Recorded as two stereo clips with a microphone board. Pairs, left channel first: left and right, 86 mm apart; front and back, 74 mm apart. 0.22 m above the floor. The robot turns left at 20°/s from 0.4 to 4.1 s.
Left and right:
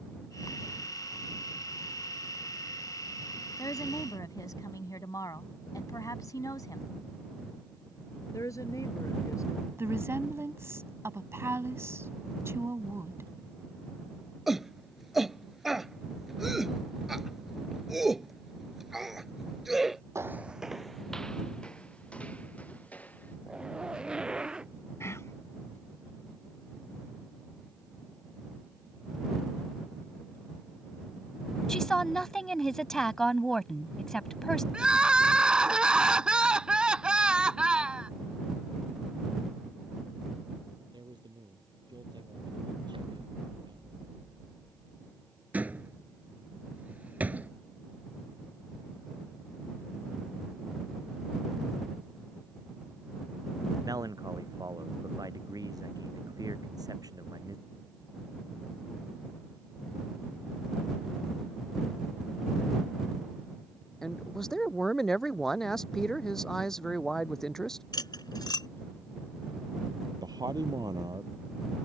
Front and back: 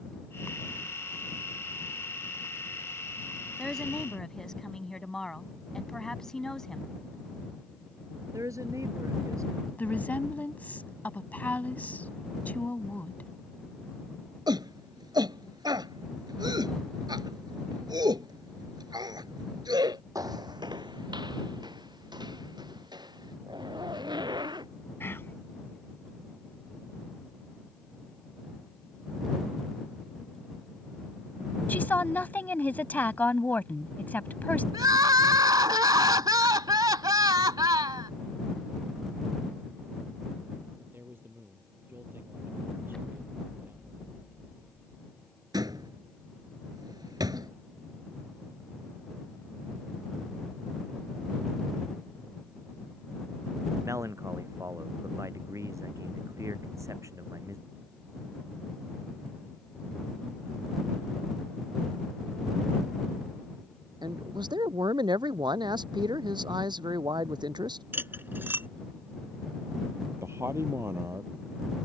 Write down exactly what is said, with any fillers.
There is a neighbor of his coming here tomorrow, and perhaps he knows him. There is a neighbor of his. The resemblance of a palace to a wood. She saw nothing in his attack on Wharton except person. There was the moon, jolting on. Melancholy followed, but by degrees I gained a clear conception of my misery. And was there a worm in every one? Asked Peter, his eyes very wide with interest. The haughty monarch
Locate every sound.
3.6 s a woman speaking: 90° left; by 6.9 s 80° left
8.3 s a woman speaking: 140° left
9.8 s a woman speaking: 55° right
14.5 s a shout: 175° right
20.1 s footsteps: 145° right; by 23.4 s 165° left
23.5 s a zipper: 170° right
25.0 s whispering: 45° left
31.7 s a woman speaking: 15° left
34.7 s crying: 170° right
40.8 s a man speaking: 120° right
42.9 s an explosion: 80° right
45.5 s a door slam: 160° right
53.8 s a man speaking: 135° right
64.0 s a man speaking: 175° left
67.9 s cutlery clinking: 120° left
70.2 s a man speaking: 130° right